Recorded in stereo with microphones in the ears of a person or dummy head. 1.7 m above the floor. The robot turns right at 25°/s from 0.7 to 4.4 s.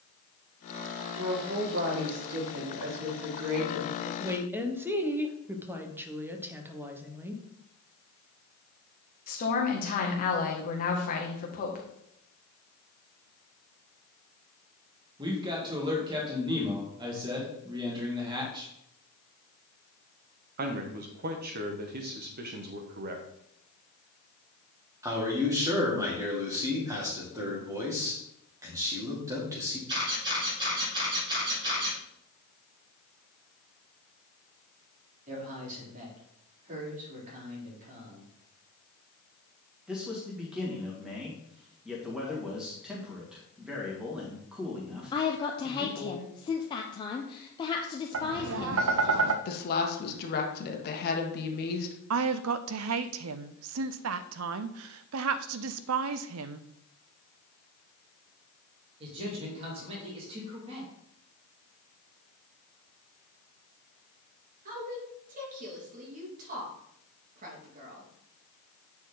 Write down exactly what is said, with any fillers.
Your whole body stiffened as if the great im- Wait and see, replied Julia tantalizingly. Storm and Time allied were now fighting for Pope. We've got to alert Captain Nemo, I said, re-entering the hatch. Heinrich was quite sure that his suspicions were correct. "How are you sure, my dear Lucy?" asked a third voice, and she looked up to see Their eyes had met. Hers were kind and calm. This was the beginning of May, yet the weather was temperate, variable, and cool enough. I have got to hate people... him since that time, perhaps to despise him. This last was directed at the head of the amazed. I have got to hate him since that time, perhaps to despise him. His judgment, consequently, is too correct. How ridiculously you talk, cried the girl.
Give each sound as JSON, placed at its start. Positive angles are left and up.
{"t": 1.2, "sound": "a woman speaking", "azimuth_deg": -115, "distance_m": 4.5}
{"t": 4.2, "sound": "a woman speaking", "side_deg": -10, "distance_m": 1.1}
{"t": 9.3, "sound": "a woman speaking", "side_deg": 40, "distance_m": 1.6}
{"t": 15.2, "sound": "a man speaking", "side_deg": -20, "distance_m": 1.6}
{"t": 20.6, "sound": "a man speaking", "side_deg": -55, "distance_m": 1.1}
{"t": 25.0, "sound": "a man speaking", "side_deg": -20, "distance_m": 2.0}
{"t": 29.9, "sound": "a camera shutter", "side_deg": -25, "distance_m": 4.0}
{"t": 35.3, "sound": "a man speaking", "side_deg": -40, "distance_m": 3.5}
{"t": 39.9, "sound": "a man speaking", "side_deg": -5, "distance_m": 2.0}
{"t": 45.1, "sound": "a woman speaking", "side_deg": 25, "distance_m": 0.7}
{"t": 48.1, "sound": "tapping", "side_deg": -75, "distance_m": 0.7}
{"t": 49.5, "sound": "a woman speaking", "side_deg": 55, "distance_m": 1.5}
{"t": 52.1, "sound": "a woman speaking", "side_deg": -80, "distance_m": 0.5}
{"t": 59.0, "sound": "a man speaking", "side_deg": -30, "distance_m": 2.5}
{"t": 64.7, "sound": "a woman speaking", "side_deg": -40, "distance_m": 3.0}